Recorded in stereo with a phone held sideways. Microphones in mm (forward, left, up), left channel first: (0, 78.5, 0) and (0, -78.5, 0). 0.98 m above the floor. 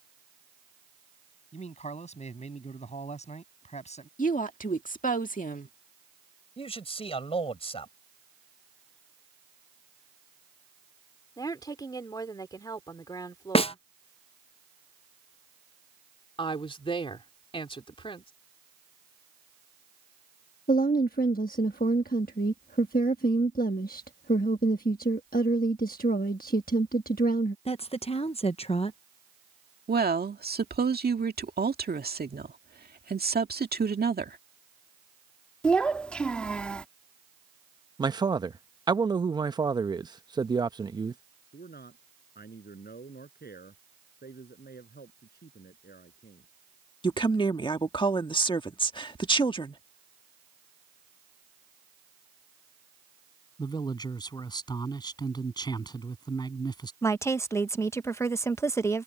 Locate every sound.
1.5 s a man speaking: 45° left (ahead or behind)
4.2 s a woman speaking: 55° left (ahead or behind)
6.6 s a man speaking: 35° left (ahead or behind)
11.4 s a woman speaking: 25° left (ahead or behind)
13.6 s a snare drum: 40° left (ahead or behind)
16.4 s a woman speaking: 35° left (ahead or behind)
20.7 s a woman speaking: 65° left (ahead or behind)
27.6 s a woman speaking: 40° left (ahead or behind)
29.9 s a woman speaking: 80° right
35.6 s a child speaking: 5° left (ahead or behind)
38.0 s a man speaking: 25° right (ahead or behind)
41.5 s a man speaking: 80° left
47.0 s a woman speaking: 30° left (ahead or behind)
53.6 s a man speaking: 25° left (ahead or behind)
57.0 s a woman speaking: 15° left (ahead or behind)